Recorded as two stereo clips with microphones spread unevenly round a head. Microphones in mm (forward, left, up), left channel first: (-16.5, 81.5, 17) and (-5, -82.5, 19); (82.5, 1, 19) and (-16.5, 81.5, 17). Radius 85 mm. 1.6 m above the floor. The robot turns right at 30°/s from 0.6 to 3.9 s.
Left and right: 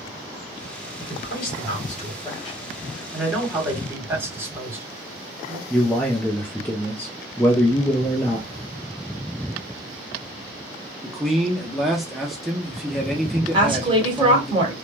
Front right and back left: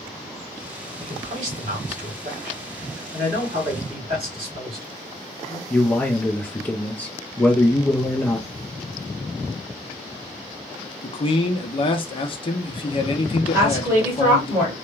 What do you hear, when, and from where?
1.0 s a man speaking: 110° left, 1.5 m; by 5.6 s 160° right, 1.5 m
5.7 s a man speaking: 20° left, 0.5 m
11.0 s a man speaking: 5° left, 0.7 m
13.5 s a woman speaking: 145° right, 1.5 m